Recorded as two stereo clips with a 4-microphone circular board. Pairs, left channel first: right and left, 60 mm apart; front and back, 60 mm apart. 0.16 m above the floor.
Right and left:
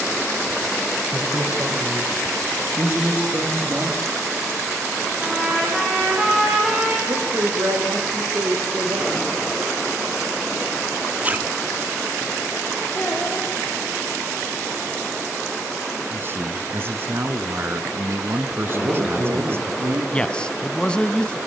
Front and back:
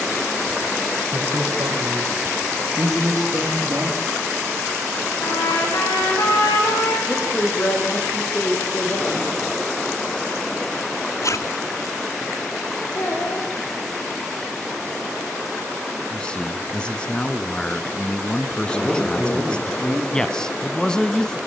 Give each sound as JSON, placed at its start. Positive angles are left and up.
{"t": 1.1, "sound": "a man speaking", "azimuth_deg": 150, "distance_m": 5.0}
{"t": 5.2, "sound": "a trumpet", "azimuth_deg": 15, "distance_m": 6.5}
{"t": 7.1, "sound": "a woman speaking", "azimuth_deg": 60, "distance_m": 7.0}
{"t": 11.2, "sound": "a zipper", "azimuth_deg": 25, "distance_m": 0.7}
{"t": 12.9, "sound": "a child speaking", "azimuth_deg": -40, "distance_m": 5.0}
{"t": 16.1, "sound": "a man speaking", "azimuth_deg": 60, "distance_m": 1.4}
{"t": 18.7, "sound": "a man speaking", "azimuth_deg": 65, "distance_m": 5.5}
{"t": 20.1, "sound": "a man speaking", "azimuth_deg": -50, "distance_m": 1.0}